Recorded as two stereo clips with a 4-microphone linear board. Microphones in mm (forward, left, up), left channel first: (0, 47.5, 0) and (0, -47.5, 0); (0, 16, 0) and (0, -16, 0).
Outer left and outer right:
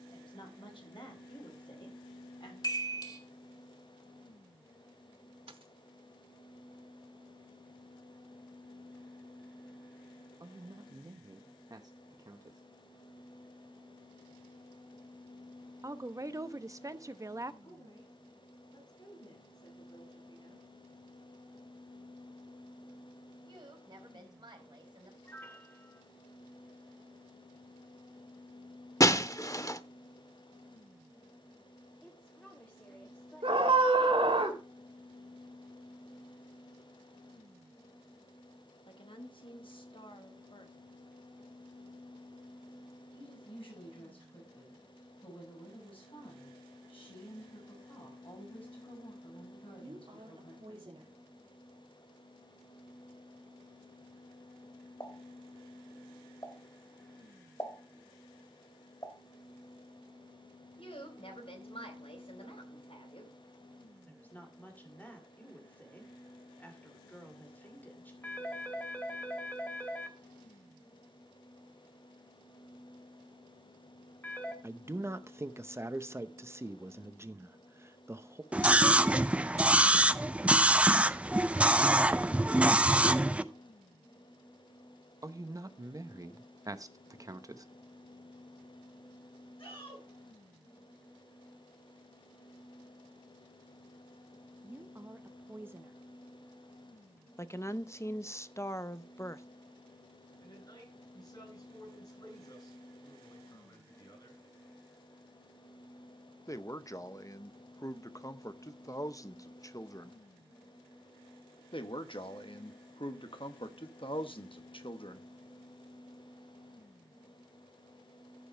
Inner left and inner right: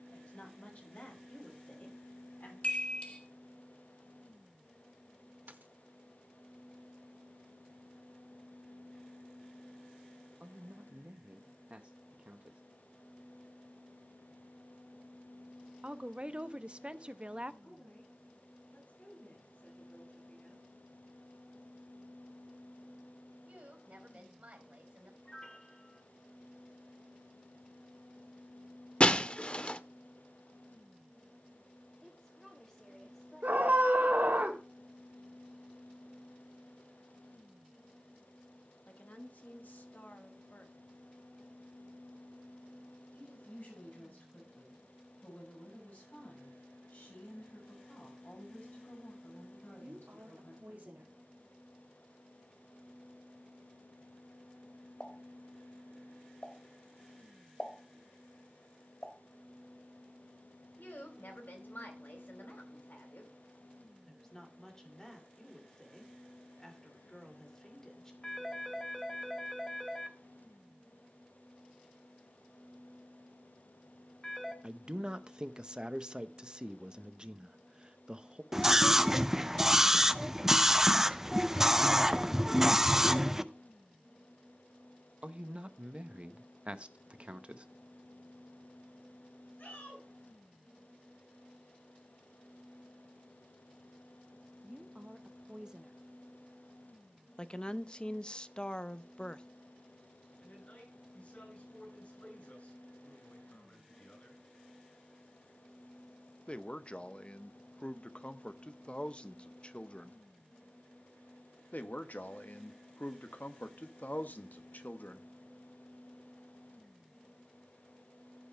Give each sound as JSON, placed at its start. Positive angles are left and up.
{"t": 0.1, "sound": "a woman speaking", "side_deg": 55, "distance_m": 4.5}
{"t": 2.6, "sound": "a chime", "side_deg": 45, "distance_m": 2.5}
{"t": 5.5, "sound": "a dropped coin", "side_deg": -70, "distance_m": 0.9}
{"t": 10.4, "sound": "a man speaking", "side_deg": -40, "distance_m": 0.7}
{"t": 15.8, "sound": "a woman speaking", "side_deg": -35, "distance_m": 0.7}
{"t": 17.6, "sound": "a woman speaking", "side_deg": 50, "distance_m": 9.0}
{"t": 23.4, "sound": "a woman speaking", "side_deg": -50, "distance_m": 4.5}
{"t": 25.2, "sound": "a piano", "side_deg": 25, "distance_m": 1.3}
{"t": 29.0, "sound": "breaking glass", "side_deg": 35, "distance_m": 0.7}
{"t": 32.0, "sound": "a woman speaking", "side_deg": 5, "distance_m": 2.0}
{"t": 33.4, "sound": "a scream", "side_deg": -75, "distance_m": 2.5}
{"t": 38.9, "sound": "a woman speaking", "side_deg": 60, "distance_m": 1.6}
{"t": 43.1, "sound": "a woman speaking", "side_deg": 70, "distance_m": 6.5}
{"t": 49.8, "sound": "a woman speaking", "side_deg": -65, "distance_m": 3.0}
{"t": 55.0, "sound": "a pop", "side_deg": 40, "distance_m": 1.5}
{"t": 60.8, "sound": "a woman speaking", "side_deg": 80, "distance_m": 4.0}
{"t": 64.0, "sound": "a woman speaking", "side_deg": 20, "distance_m": 2.5}
{"t": 68.2, "sound": "a phone ringing", "side_deg": 20, "distance_m": 2.5}
{"t": 74.6, "sound": "a man speaking", "side_deg": -25, "distance_m": 0.7}
{"t": 78.5, "sound": "a scream", "side_deg": -15, "distance_m": 0.5}
{"t": 85.2, "sound": "a man speaking", "side_deg": -35, "distance_m": 0.8}
{"t": 89.6, "sound": "a shout", "side_deg": 70, "distance_m": 9.0}
{"t": 94.6, "sound": "a woman speaking", "side_deg": -25, "distance_m": 0.6}
{"t": 97.4, "sound": "a woman speaking", "side_deg": 30, "distance_m": 0.6}
{"t": 100.4, "sound": "a man speaking", "side_deg": 45, "distance_m": 6.5}
{"t": 106.5, "sound": "a man speaking", "side_deg": 35, "distance_m": 0.6}
{"t": 111.7, "sound": "a man speaking", "side_deg": 65, "distance_m": 1.0}